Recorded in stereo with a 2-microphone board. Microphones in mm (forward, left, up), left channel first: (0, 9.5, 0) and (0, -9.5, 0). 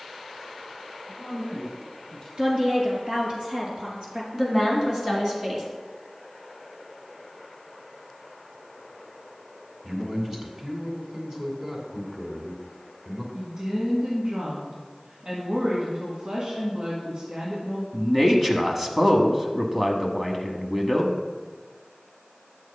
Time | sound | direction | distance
1.1 | a woman speaking | 15° left (ahead or behind) | 3 m
2.4 | a woman speaking | 65° right (ahead or behind) | 3.5 m
4.3 | a woman speaking | 20° right (ahead or behind) | 3 m
9.8 | a man speaking | 30° right (ahead or behind) | 2 m
13.3 | a woman speaking | 45° right (ahead or behind) | 1.7 m
17.9 | a man speaking | 15° right (ahead or behind) | 1.2 m